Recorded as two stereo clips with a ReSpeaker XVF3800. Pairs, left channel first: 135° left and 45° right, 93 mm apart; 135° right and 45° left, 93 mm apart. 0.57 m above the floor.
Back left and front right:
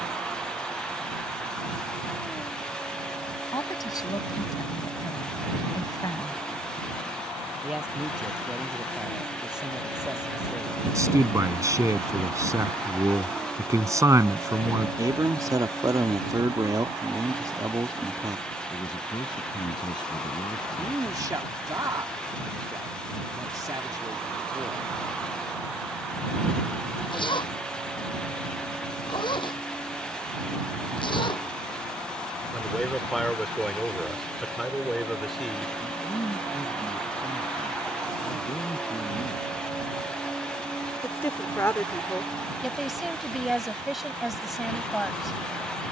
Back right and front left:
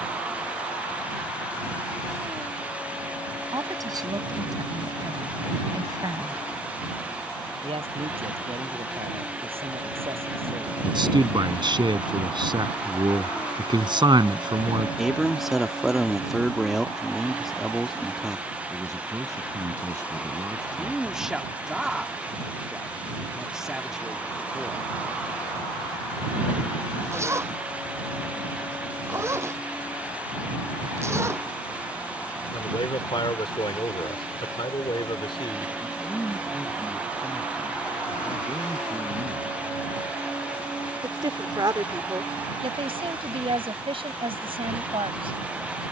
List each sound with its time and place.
3.5 s a woman speaking: 90° left
7.6 s a man speaking: 35° left
10.8 s a man speaking: 10° left
15.0 s a man speaking: 40° right
18.7 s a man speaking: 100° left
20.7 s a man speaking: 35° right
27.1 s a zipper: 105° left
32.5 s a man speaking: 135° right
35.8 s a man speaking: 155° left
41.0 s a woman speaking: 75° left
42.6 s a woman speaking: 40° left